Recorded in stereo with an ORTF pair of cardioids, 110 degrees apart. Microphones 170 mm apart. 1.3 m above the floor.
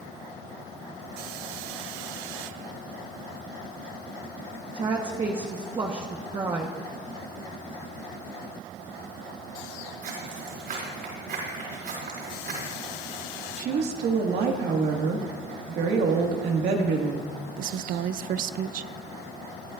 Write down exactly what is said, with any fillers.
Tired feet are flushed with pride. She was still alive, however, very old and bedridden. This was Dolly's first speech.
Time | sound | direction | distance
4.7 | a woman speaking | 30° right | 1.2 m
10.0 | footsteps | 65° right | 5.5 m
13.6 | a woman speaking | 70° right | 2.0 m
17.6 | a woman speaking | 60° right | 0.6 m